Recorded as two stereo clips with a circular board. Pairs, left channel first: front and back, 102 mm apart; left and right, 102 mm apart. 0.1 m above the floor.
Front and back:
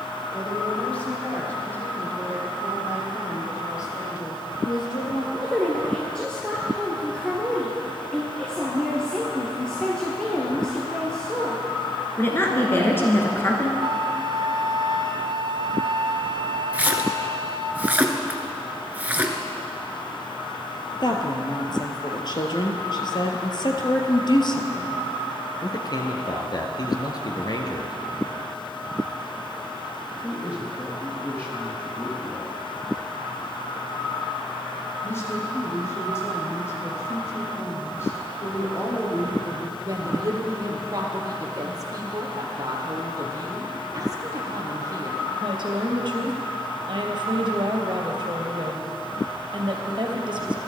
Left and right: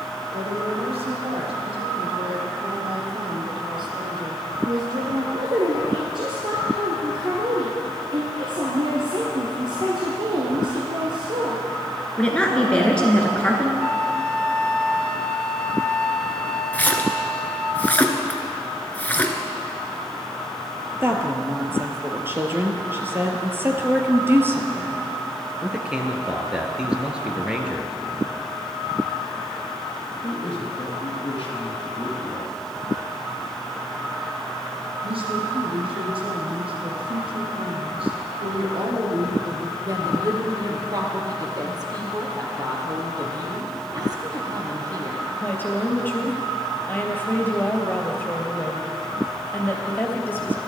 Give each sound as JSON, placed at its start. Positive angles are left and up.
{"t": 0.3, "sound": "a woman speaking", "azimuth_deg": -80, "distance_m": 4.5}
{"t": 5.3, "sound": "a woman speaking", "azimuth_deg": -80, "distance_m": 2.0}
{"t": 12.2, "sound": "a woman speaking", "azimuth_deg": 25, "distance_m": 1.7}
{"t": 13.8, "sound": "a flute", "azimuth_deg": 165, "distance_m": 0.6}
{"t": 16.7, "sound": "a splash", "azimuth_deg": 135, "distance_m": 1.3}
{"t": 21.0, "sound": "a woman speaking", "azimuth_deg": -25, "distance_m": 1.8}
{"t": 25.6, "sound": "a man speaking", "azimuth_deg": -10, "distance_m": 1.9}
{"t": 30.2, "sound": "a man speaking", "azimuth_deg": 65, "distance_m": 3.0}
{"t": 35.0, "sound": "a woman speaking", "azimuth_deg": -65, "distance_m": 4.0}
{"t": 39.8, "sound": "a woman speaking", "azimuth_deg": -135, "distance_m": 2.5}
{"t": 45.4, "sound": "a woman speaking", "azimuth_deg": 160, "distance_m": 2.5}